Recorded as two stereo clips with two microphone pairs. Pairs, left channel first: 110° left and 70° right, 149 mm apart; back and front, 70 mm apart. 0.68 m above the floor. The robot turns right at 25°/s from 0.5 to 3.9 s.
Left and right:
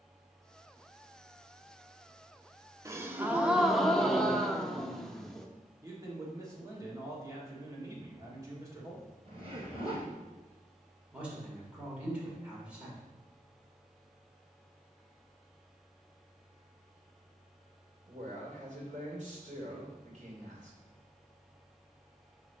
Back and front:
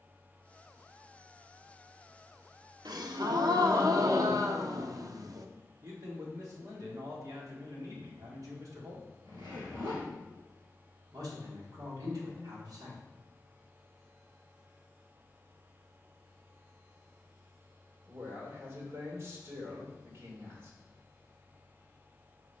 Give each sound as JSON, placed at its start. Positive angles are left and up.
{"t": 2.9, "sound": "a gasp", "azimuth_deg": 0, "distance_m": 0.5}
{"t": 5.8, "sound": "a man speaking", "azimuth_deg": -5, "distance_m": 1.6}
{"t": 9.2, "sound": "a zipper", "azimuth_deg": -20, "distance_m": 2.5}
{"t": 11.1, "sound": "a man speaking", "azimuth_deg": 15, "distance_m": 2.0}
{"t": 18.1, "sound": "a man speaking", "azimuth_deg": -40, "distance_m": 2.5}